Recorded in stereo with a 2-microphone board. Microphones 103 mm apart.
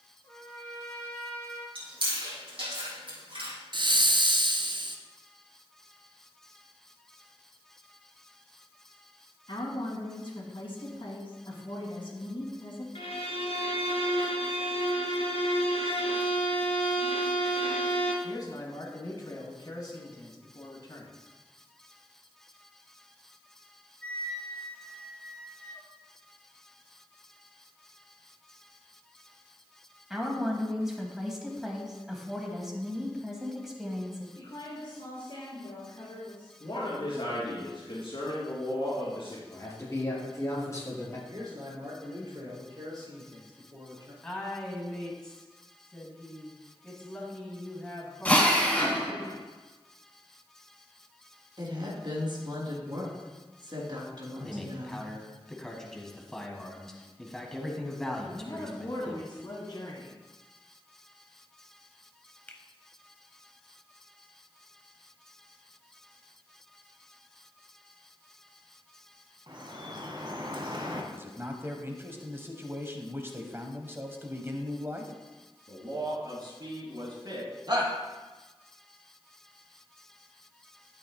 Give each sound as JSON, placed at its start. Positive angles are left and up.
{"t": 0.2, "sound": "a trumpet", "side_deg": 15, "distance_m": 1.9}
{"t": 1.8, "sound": "chewing", "side_deg": -60, "distance_m": 4.5}
{"t": 3.7, "sound": "a hiss", "side_deg": -55, "distance_m": 0.6}
{"t": 9.5, "sound": "a woman speaking", "side_deg": 55, "distance_m": 2.0}
{"t": 12.9, "sound": "a violin", "side_deg": 75, "distance_m": 1.2}
{"t": 18.2, "sound": "a man speaking", "side_deg": 40, "distance_m": 2.0}
{"t": 24.0, "sound": "a flute", "side_deg": 15, "distance_m": 1.7}
{"t": 30.1, "sound": "a woman speaking", "side_deg": -5, "distance_m": 1.5}
{"t": 34.4, "sound": "a woman speaking", "side_deg": 50, "distance_m": 4.0}
{"t": 36.6, "sound": "a man speaking", "side_deg": 60, "distance_m": 3.5}
{"t": 39.5, "sound": "a man speaking", "side_deg": 30, "distance_m": 4.5}
{"t": 41.3, "sound": "a man speaking", "side_deg": -40, "distance_m": 4.5}
{"t": 44.2, "sound": "a woman speaking", "side_deg": 10, "distance_m": 1.7}
{"t": 48.2, "sound": "a drill", "side_deg": 15, "distance_m": 2.5}
{"t": 51.6, "sound": "a woman speaking", "side_deg": -50, "distance_m": 3.5}
{"t": 54.4, "sound": "a man speaking", "side_deg": 5, "distance_m": 1.3}
{"t": 58.3, "sound": "a woman speaking", "side_deg": 45, "distance_m": 1.6}
{"t": 62.5, "sound": "a finger snap", "side_deg": 15, "distance_m": 0.9}
{"t": 69.5, "sound": "dripping", "side_deg": -50, "distance_m": 1.3}
{"t": 71.1, "sound": "a man speaking", "side_deg": -25, "distance_m": 1.0}
{"t": 75.7, "sound": "a man speaking", "side_deg": -50, "distance_m": 2.5}
{"t": 77.7, "sound": "a shout", "side_deg": -45, "distance_m": 1.6}